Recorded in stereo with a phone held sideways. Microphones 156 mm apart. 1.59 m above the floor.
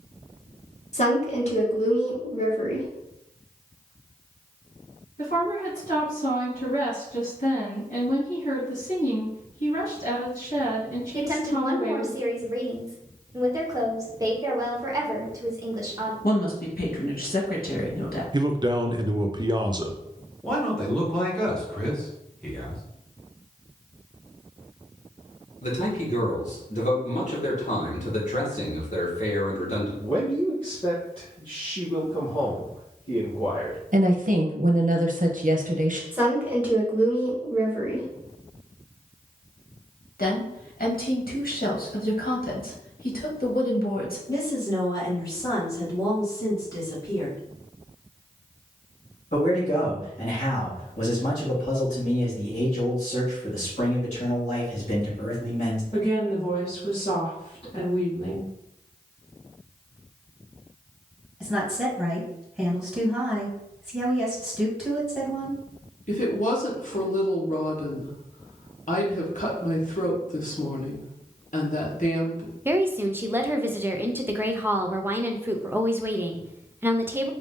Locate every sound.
0.9 s a woman speaking: 45° left (ahead or behind), 1.4 m
5.2 s a woman speaking: 60° left (ahead or behind), 2 m
11.1 s a woman speaking: 20° right (ahead or behind), 1.2 m
16.2 s a woman speaking: 70° left (ahead or behind), 1.4 m
18.3 s a man speaking: 25° right (ahead or behind), 0.5 m
20.4 s a man speaking: 5° left (ahead or behind), 1.7 m
25.6 s a man speaking: 50° left (ahead or behind), 1.6 m
30.0 s a man speaking: 35° left (ahead or behind), 1.4 m
33.9 s a woman speaking: 60° right (ahead or behind), 0.7 m
36.1 s a woman speaking: 10° right (ahead or behind), 1.4 m
40.2 s a woman speaking: 70° left (ahead or behind), 1.3 m
44.3 s a woman speaking: 20° left (ahead or behind), 2 m
49.3 s a man speaking: 50° left (ahead or behind), 2.5 m
55.9 s a woman speaking: 35° left (ahead or behind), 1.7 m
61.4 s a woman speaking: centre (ahead or behind), 1.8 m
66.1 s a woman speaking: 55° left (ahead or behind), 1.3 m
72.7 s a woman speaking: 15° right (ahead or behind), 0.6 m